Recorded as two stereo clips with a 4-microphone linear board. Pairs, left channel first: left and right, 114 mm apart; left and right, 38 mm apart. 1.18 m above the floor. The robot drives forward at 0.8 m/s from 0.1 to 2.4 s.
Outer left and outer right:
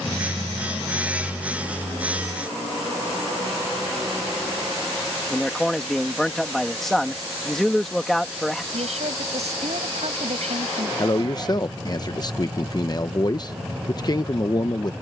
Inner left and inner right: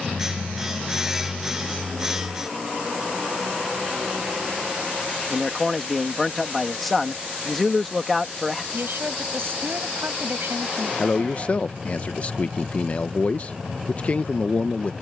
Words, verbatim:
When their corn is being burnt up by the sun, the Zulus look out for a... You said that the spirit of contradiction... Hello yourself, answered a squeaking female voice, which came from a woman with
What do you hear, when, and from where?
5.3 s a man speaking: centre (ahead or behind)
8.7 s a woman speaking: 75° right (ahead or behind)
11.0 s a man speaking: 35° left (ahead or behind)